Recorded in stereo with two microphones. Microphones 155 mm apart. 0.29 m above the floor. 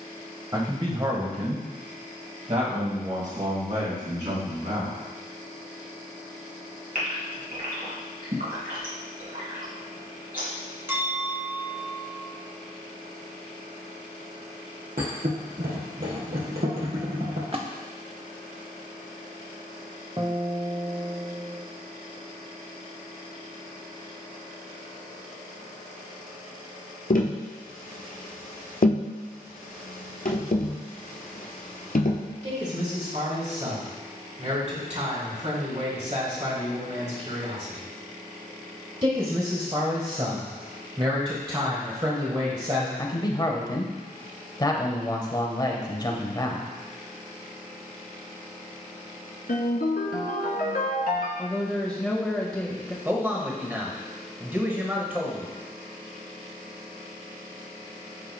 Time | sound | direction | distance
0.5 | a man speaking | 30° right (ahead or behind) | 1.5 m
7.0 | a gasp | 65° right (ahead or behind) | 2.5 m
10.9 | a clink | 15° right (ahead or behind) | 2 m
15.0 | a thud | 80° right | 2.5 m
17.5 | a splash | 35° right (ahead or behind) | 0.6 m
20.2 | a guitar | 25° right (ahead or behind) | 0.6 m
27.1 | tapping | 65° left (ahead or behind) | 1.3 m
32.4 | a man speaking | 45° right (ahead or behind) | 3 m
39.0 | a man speaking | 35° right (ahead or behind) | 1.1 m
43.0 | a man speaking | 25° left (ahead or behind) | 0.9 m
49.5 | a ringtone | 75° left (ahead or behind) | 1.3 m
51.4 | a woman speaking | 5° left (ahead or behind) | 1.0 m
53.0 | a man speaking | 10° right (ahead or behind) | 1.2 m